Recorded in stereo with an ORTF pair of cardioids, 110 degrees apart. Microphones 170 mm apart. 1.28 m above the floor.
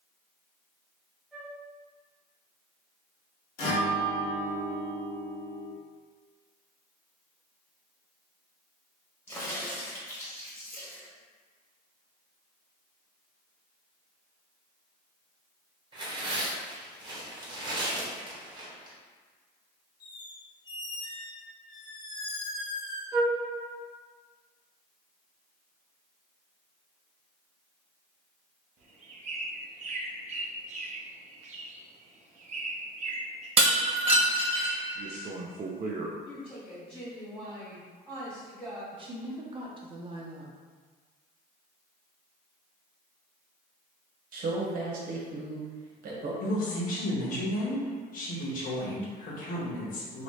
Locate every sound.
1.3 s a flute: straight ahead, 0.9 m
3.6 s a guitar: 70° left, 1.3 m
9.3 s a crack: 15° left, 1.3 m
15.9 s tearing paper: 30° right, 1.1 m
20.0 s a squeak: 25° left, 1.0 m
23.1 s a flute: 25° right, 1.0 m
28.8 s a bird: 45° right, 0.7 m
33.6 s breaking glass: 35° right, 1.1 m
35.0 s a man speaking: 45° right, 0.5 m
36.2 s a woman speaking: straight ahead, 1.4 m
38.9 s a woman speaking: 30° right, 0.8 m
44.3 s a man speaking: 60° right, 1.1 m
46.4 s a woman speaking: 55° left, 1.3 m